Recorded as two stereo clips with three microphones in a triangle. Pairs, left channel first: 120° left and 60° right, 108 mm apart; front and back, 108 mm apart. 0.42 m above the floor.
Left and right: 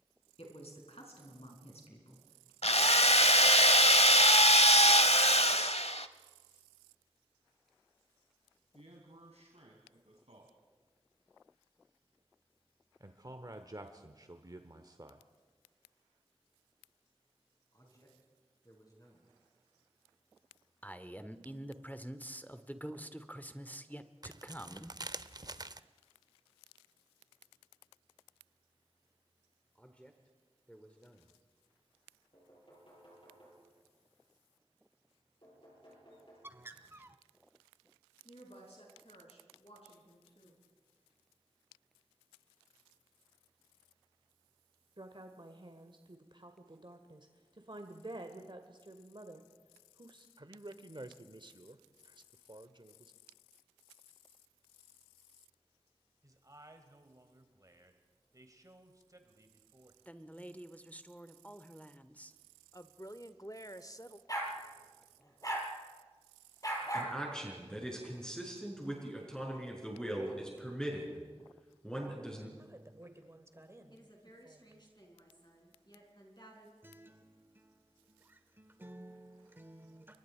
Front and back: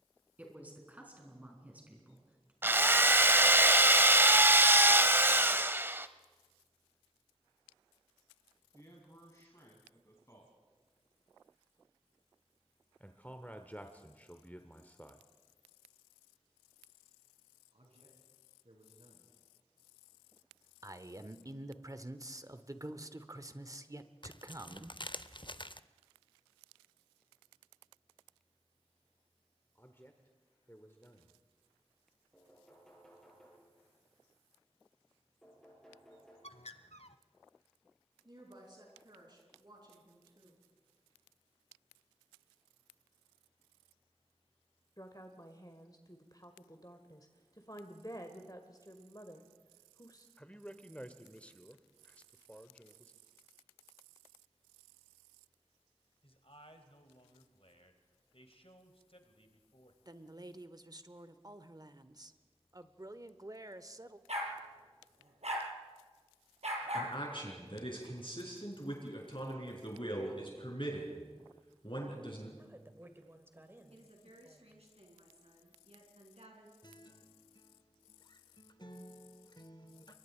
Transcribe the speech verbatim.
It was the custom among his people. The Emperor shrank at the thought. And Comrade Jackson shall be at my side. There was none. I am in the presence of the ghost of Christmas yet to come. Object, there was none. Nearby sat Parrish, watching him too. Struck out my hands through the palpable darkness to find the bed without disturbing Mother. Who's... Have you recognized it, Monsieur? asked Defarge in a whisper. His eyes no longer glared. They shone steadily before him. Then the lady was restored of all her lands. A brilliant glare settled... An action that is consistent with the autonomy of the will is permitted. One that doesn't... The wicked ones got in. It is a very strange thing, my son, yet undoubtedly...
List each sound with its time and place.
0.4 s a woman speaking: 105° left, 5 m
2.6 s a drill: 110° left, 0.8 m
8.7 s a man speaking: 60° right, 3 m
13.0 s a man speaking: 65° right, 1.0 m
17.7 s a man speaking: 175° left, 5.5 m
20.8 s a man speaking: straight behind, 1.0 m
24.2 s tearing paper: 20° right, 0.5 m
29.8 s a man speaking: 50° left, 1.5 m
32.3 s knocking: 85° left, 8.5 m
36.4 s a bird: 5° left, 0.9 m
38.2 s a woman speaking: 135° left, 6 m
45.0 s a woman speaking: 40° right, 1.4 m
50.4 s a man speaking: 75° right, 1.2 m
56.2 s a man speaking: 10° right, 2 m
60.0 s a woman speaking: 175° right, 1.0 m
62.7 s a woman speaking: 150° left, 0.9 m
64.3 s a dog barking: 175° left, 3.5 m
66.9 s a man speaking: 35° left, 5.5 m
72.6 s a woman speaking: 115° right, 2 m
73.9 s a woman speaking: 165° left, 5 m
76.8 s a guitar: straight ahead, 1.2 m